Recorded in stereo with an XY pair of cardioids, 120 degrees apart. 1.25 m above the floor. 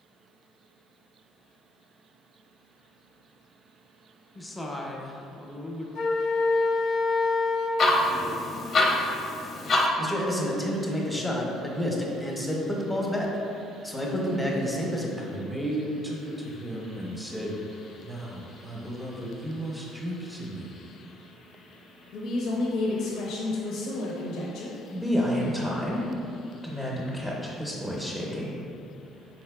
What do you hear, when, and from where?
4.3 s a woman speaking: 10° left, 0.7 m
6.0 s a flute: 60° left, 0.7 m
7.8 s ticking: 45° left, 0.6 m
10.0 s a man speaking: 10° left, 0.7 m
15.2 s a man speaking: straight ahead, 0.8 m
22.1 s a woman speaking: 70° left, 0.6 m
24.9 s a woman speaking: 10° right, 0.7 m